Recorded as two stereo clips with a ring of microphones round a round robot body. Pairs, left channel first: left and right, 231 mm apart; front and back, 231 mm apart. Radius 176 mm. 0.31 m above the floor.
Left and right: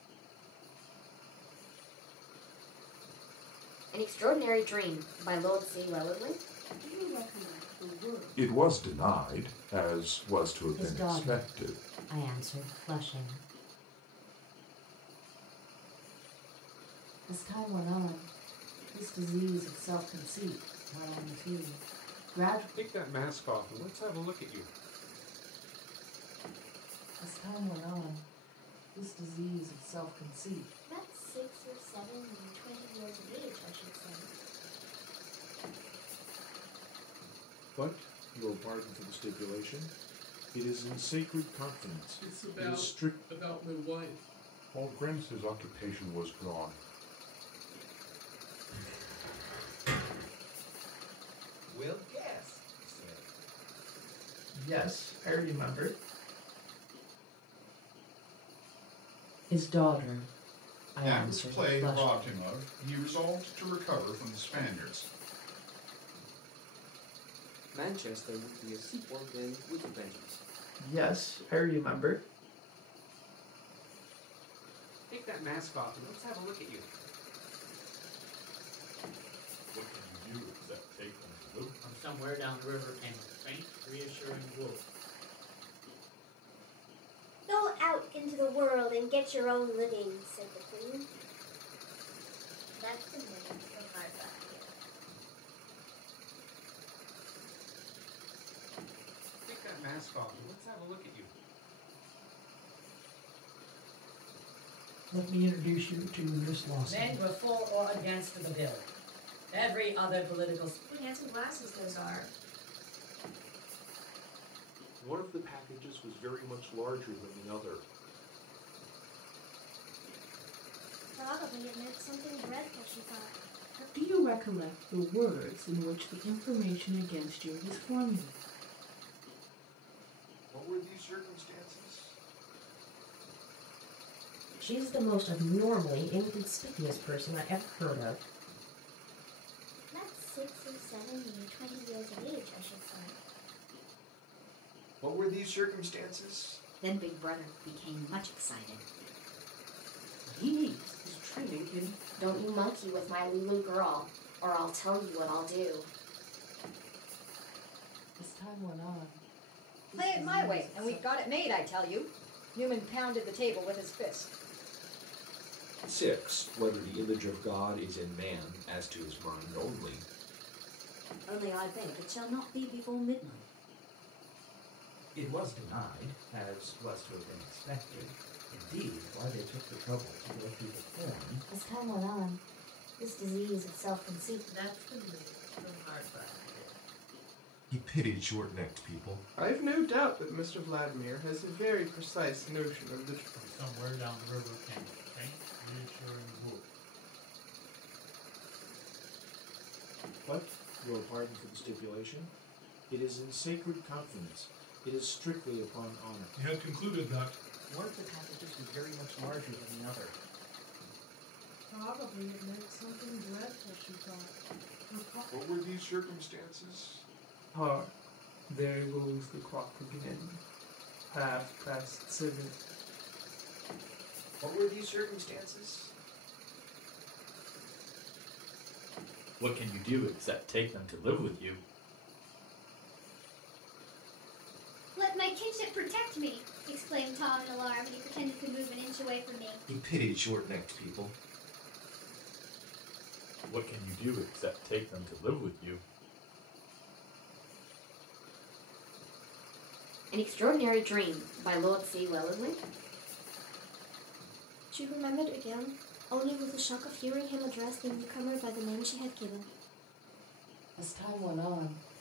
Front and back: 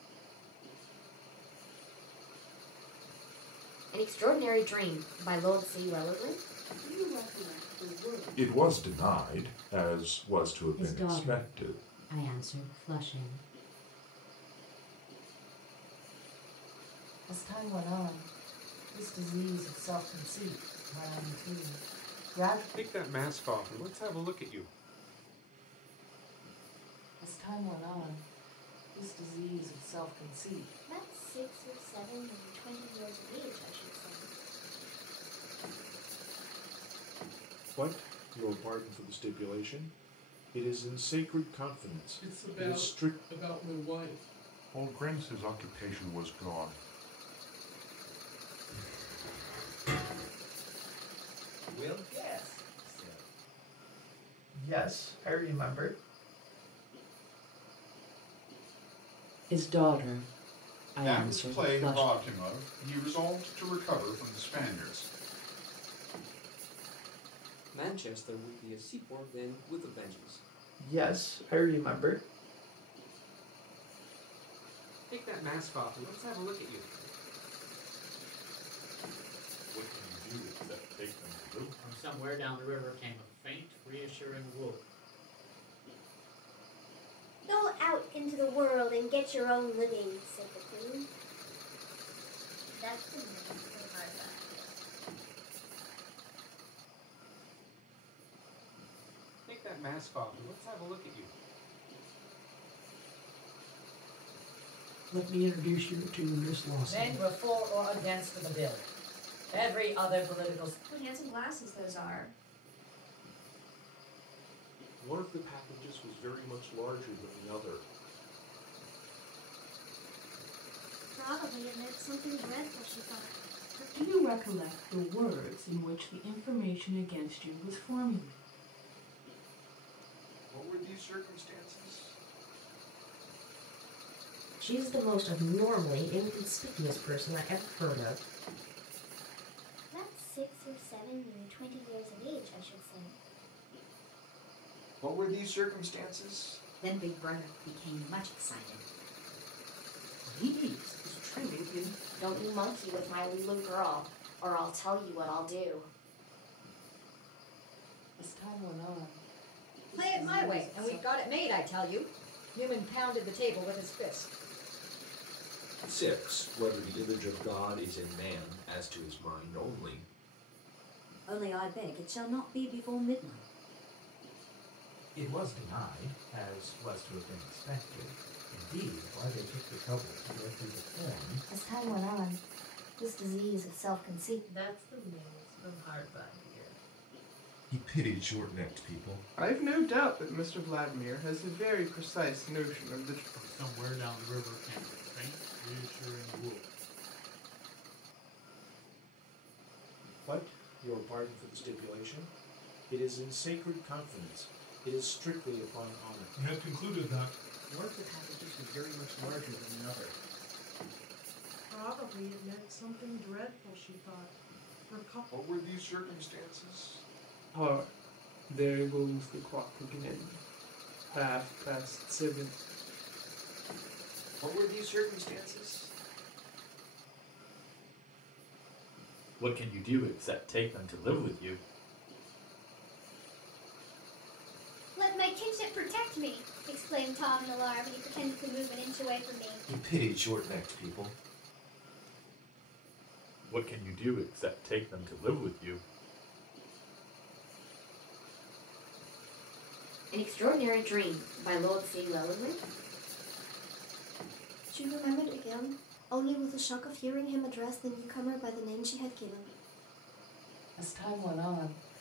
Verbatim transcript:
An Extraordinary Dream by Lord C. Wellesley. It was denied, as was to have His been daughter, expected. I answered, flushing. As time went on, this disease of self-conceit, too, gradually... Take that mask off and let's have a look at you. As time went on, this disease of self-conceit... About six or seven and twenty years of age, I should say. But, your pardon for the stipulation, it is in sacred confidence. It's about, it is strict... about my wife. Holmgren's occupation was gone. Well, yes, sir. Yes, I remember. His daughter, I That was the plague robbed him of. He resolved to recover from the Spaniards. Manchester would be a seaport then with a vengeance. Yes, I remember. Take that mask off and let's have a look at you. What can you do except take them to loot? From somewhere down the river came a faint, reassuring wolf. Go out into the world and get your own living, said the queen. That's the name of Martha. Take that mask off and let's have a look at you. Let me introduce you to Miss Lawson. Men were for or against the bill. Every other political... Put handsome glasses, those are. One of the packages was very much larger than the other. Probably it meant something dreadful, she thought. Do you recollect the words in which the information against you was formulated? What were these circumstances? She's the most abnormally inconspicuous person I ever heard of. That's six or seven and twenty years of age, I should say. What were these circumstances? Then Big Brother became much excited. These is trending in... Don't you monkey with my Lulu girl, or I'll tell you what I'll do. As time went on... Play it my way, and we've got it made, I tell you. Newman pounded the table with his fist. Six, whether the image of God is in man, as to his mind only. Only I beg it shall not be before midnight. It was denied, as was to have been expected. Indeed, why they took the trouble to go through the form. As time went on, this disease of self-conceit... That's the news from Hardback here. He pitied short-necked people. I've no doubt that Mister Vladimir has a very precise notion of the... From somewhere down the river came a faint, reassuring wolf. But, your pardon for the stipulation, it is in sacred confidence. It is strictly upon honor. You had concluded that one of the packages was very much larger than the other. Probably it meant something dreadful, she thought. What were these circumstances? Ah, there goes the clock again. Half past seven. What were these circumstances? What can you do except take them to live with you? Let my kinship protect me, exclaimed Tom in alarm, and he pretended to move an inch away from me. He pitied short-necked people. What can you do except take them to live with you? An Extraordinary Dream by Lord C. Wellesley. She remembered again, only with the shock of hearing him address the newcomer by the name she had given. As time went on,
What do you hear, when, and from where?
3.9 s a woman speaking: 50° left, 1.0 m
6.8 s a woman speaking: 95° right, 1.6 m
8.4 s a man speaking: 35° left, 1.2 m
10.8 s a woman speaking: straight ahead, 1.7 m
17.3 s a woman speaking: 120° right, 2 m
22.8 s a man speaking: 95° left, 0.9 m
27.2 s a woman speaking: 165° right, 1.0 m
30.9 s a woman speaking: 155° right, 1.5 m
37.8 s a man speaking: 140° left, 0.9 m
42.2 s a woman speaking: 75° right, 2.5 m
44.7 s a man speaking: 95° left, 1.0 m
48.7 s a cupboard door: 90° right, 0.7 m
51.7 s a man speaking: 155° right, 1.7 m
54.5 s a man speaking: 125° right, 2 m
59.5 s a woman speaking: 150° left, 0.9 m
61.0 s a man speaking: 90° right, 2.0 m
67.7 s a man speaking: 40° right, 1.1 m
70.8 s a man speaking: 170° left, 1.0 m
75.1 s a man speaking: 135° left, 1.7 m
79.7 s a man speaking: 90° right, 1.4 m
81.8 s a man speaking: 160° right, 1.8 m
87.5 s a woman speaking: 50° right, 1.7 m
92.8 s a woman speaking: 150° right, 1.8 m
99.5 s a man speaking: 110° right, 1.7 m
105.1 s a man speaking: 150° right, 2 m
106.8 s a man speaking: 115° right, 2.0 m
110.9 s a woman speaking: 85° right, 2 m
115.0 s a man speaking: 20° right, 1.0 m
121.2 s a woman speaking: 160° right, 1.9 m
123.9 s a woman speaking: 120° right, 1.9 m
130.5 s a man speaking: 155° right, 1.6 m
134.6 s a woman speaking: 140° left, 1.7 m
139.9 s a woman speaking: 105° right, 1.5 m
145.0 s a man speaking: 120° right, 1.0 m
146.8 s a woman speaking: 55° right, 0.9 m
150.3 s a man speaking: 175° right, 1.4 m
152.2 s a woman speaking: 70° right, 1.9 m
158.2 s a woman speaking: 175° left, 1.1 m
160.0 s a woman speaking: 45° left, 1.4 m
165.9 s a man speaking: 50° right, 1.1 m
171.3 s a woman speaking: 125° right, 0.9 m
175.2 s a man speaking: 75° right, 2.5 m
181.5 s a woman speaking: 155° right, 2 m
184.5 s a woman speaking: 75° right, 2.5 m
187.7 s a man speaking: straight ahead, 1.8 m
189.4 s a woman speaking: 100° right, 0.9 m
193.3 s a man speaking: 150° right, 2 m
200.3 s a man speaking: 125° left, 1.2 m
206.4 s a man speaking: 75° right, 2 m
207.7 s a man speaking: 165° right, 1.9 m
211.7 s a woman speaking: 100° left, 1.5 m
215.3 s a man speaking: 135° right, 1.6 m
217.5 s a woman speaking: 155° left, 1.0 m
224.4 s a man speaking: 145° right, 2 m
229.4 s a man speaking: 65° right, 0.9 m
235.0 s a woman speaking: 70° right, 1.6 m
239.7 s a man speaking: 110° right, 1.3 m
243.5 s a man speaking: 110° left, 0.8 m
250.1 s a woman speaking: 40° right, 1.1 m
254.7 s a woman speaking: 60° right, 0.9 m
260.8 s a woman speaking: 145° right, 2 m